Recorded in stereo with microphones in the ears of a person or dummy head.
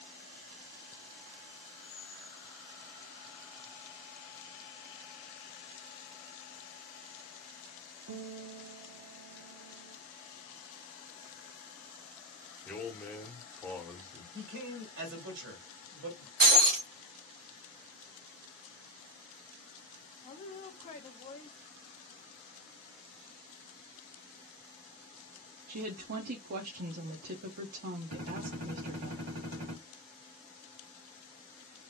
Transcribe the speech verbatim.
The old man paused. He came as a butcher, but... A little cried a voice. She had twenty questions on the tip of her tongue to ask Mister Hunt.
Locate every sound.
1.8 s a squeak: 35° right (ahead or behind), 2 m
8.1 s a guitar: 65° right (ahead or behind), 0.6 m
12.7 s a man speaking: 10° left (ahead or behind), 1.1 m
14.3 s a man speaking: 60° right (ahead or behind), 1.6 m
16.4 s breaking glass: 40° right (ahead or behind), 1.2 m
20.2 s a woman speaking: 25° left (ahead or behind), 0.6 m
25.7 s a woman speaking: 45° right (ahead or behind), 0.6 m
28.1 s a gunshot: 50° right (ahead or behind), 1.8 m